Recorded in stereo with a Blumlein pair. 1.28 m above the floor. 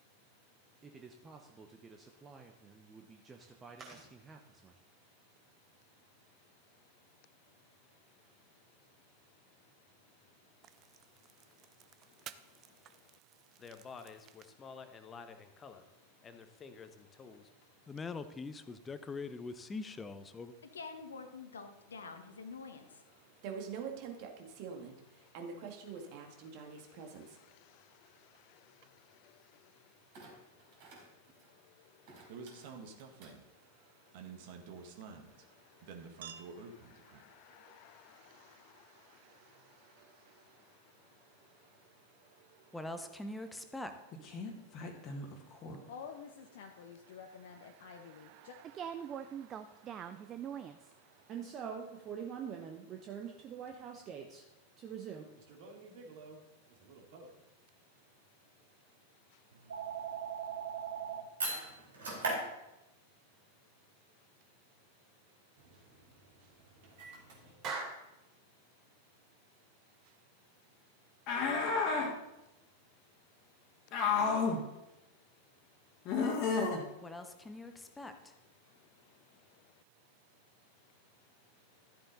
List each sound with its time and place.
0.8 s a man speaking: 20° right, 0.9 m
3.8 s chewing: 25° right, 3.5 m
10.6 s frying: 30° right, 0.5 m
13.6 s a man speaking: 20° left, 1.2 m
17.9 s a man speaking: 15° left, 0.8 m
20.6 s a woman speaking: 70° left, 1.3 m
23.4 s a woman speaking: 45° right, 2 m
30.1 s a clunk: 45° right, 4.5 m
32.3 s a man speaking: 50° right, 1.7 m
36.2 s a clink: 60° right, 0.7 m
42.7 s a woman speaking: 5° left, 1.1 m
44.1 s a woman speaking: 30° left, 1.8 m
45.9 s a woman speaking: 55° left, 0.9 m
48.6 s a woman speaking: 30° right, 0.6 m
51.3 s a woman speaking: 30° right, 1.0 m
55.4 s a man speaking: 50° right, 2.5 m
59.5 s a phone ringing: 65° right, 1.0 m
61.4 s a door slam: 70° right, 5 m
65.6 s a microwave: 50° right, 3.5 m
67.6 s a clap: 35° right, 3.5 m
71.3 s a shout: 35° left, 1.9 m
77.0 s a woman speaking: 10° left, 1.1 m